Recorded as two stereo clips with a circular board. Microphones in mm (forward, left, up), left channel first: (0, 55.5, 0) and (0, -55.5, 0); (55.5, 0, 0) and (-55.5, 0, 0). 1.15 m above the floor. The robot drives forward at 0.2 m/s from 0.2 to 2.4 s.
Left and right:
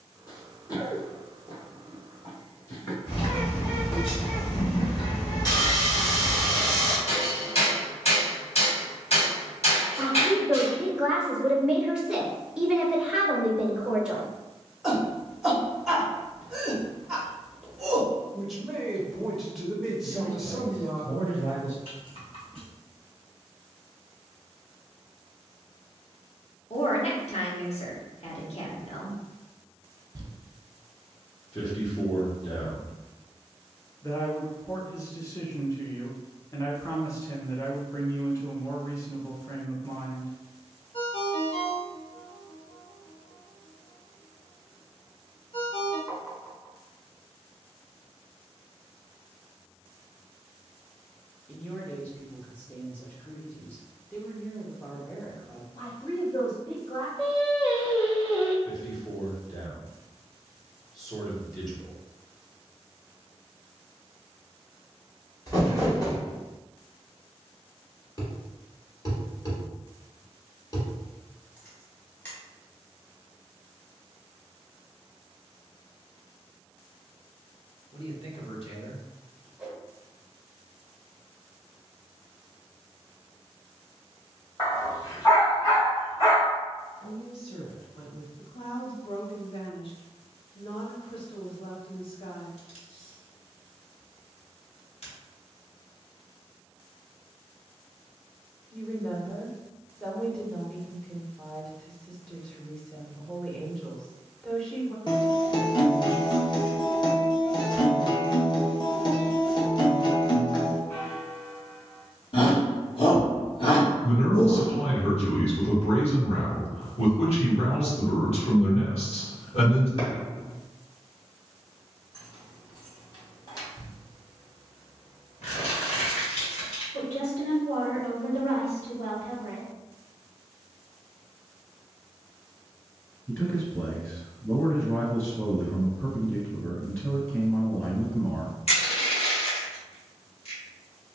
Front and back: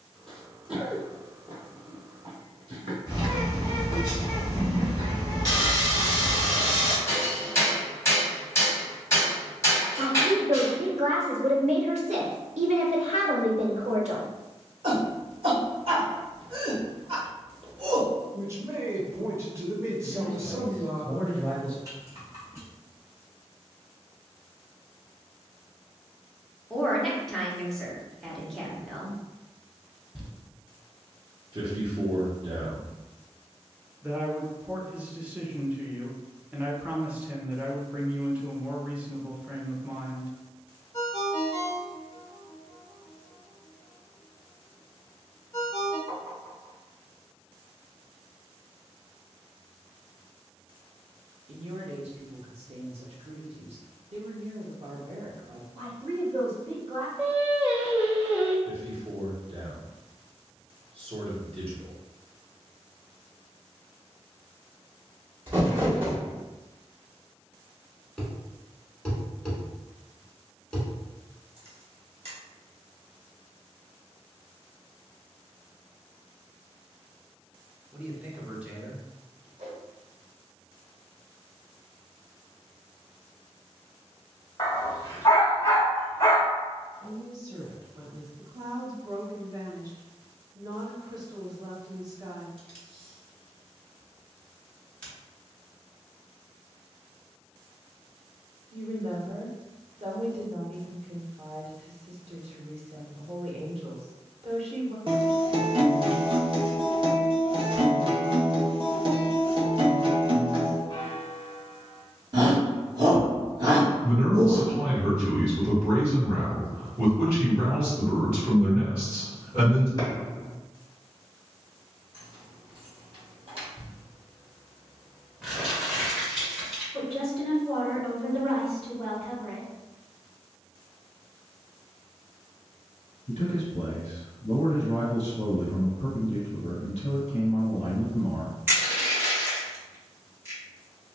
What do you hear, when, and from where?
0.3 s running footsteps: 80° left, 1.4 m; by 3.0 s 150° left, 2.5 m
3.1 s a bird: 135° left, 1.3 m
5.5 s sawing: 50° left, 1.3 m
7.1 s hammering: 70° left, 1.3 m
10.0 s a woman speaking: 170° right, 0.9 m
14.8 s a shout: 170° right, 0.9 m
18.3 s a man speaking: 170° right, 0.7 m
20.0 s a man speaking: 80° left, 1.4 m
21.9 s a rattle: 120° left, 1.9 m
26.7 s a woman speaking: 90° left, 1.0 m
30.1 s crumpling: 100° right, 0.6 m
31.5 s a man speaking: 140° left, 1.0 m
34.0 s a man speaking: 115° left, 0.7 m
40.9 s a ringtone: 60° left, 0.7 m
46.1 s tapping: 170° right, 0.6 m
51.5 s a man speaking: 165° left, 0.6 m
55.8 s a woman speaking: 150° left, 1.8 m
57.2 s singing: 105° left, 1.7 m
58.6 s a man speaking: 150° left, 1.3 m
65.5 s crumpling: 145° left, 1.3 m
68.2 s a thud: 80° left, 1.3 m
71.6 s a camera shutter: 165° left, 1.2 m
77.9 s a man speaking: 105° left, 0.9 m
79.6 s a whoosh: 175° right, 1.0 m
84.6 s a dog barking: 60° left, 1.2 m
87.0 s a woman speaking: 125° left, 1.9 m
88.4 s a woman speaking: 125° left, 1.0 m
92.6 s tape being pulled: 80° left, 1.1 m
98.7 s a woman speaking: 170° left, 1.1 m
105.1 s a guitar: 140° left, 0.7 m
110.9 s a bell: 35° left, 1.2 m
112.3 s a shout: 130° left, 1.4 m
114.0 s a man speaking: 95° left, 1.6 m
120.0 s a clap: 55° left, 1.1 m
122.1 s keys jangling: 145° left, 1.3 m
123.8 s crumpling: 90° left, 1.5 m
126.9 s a woman speaking: 90° left, 1.4 m
133.3 s a man speaking: 20° left, 1.1 m
138.7 s crushing: 115° left, 1.4 m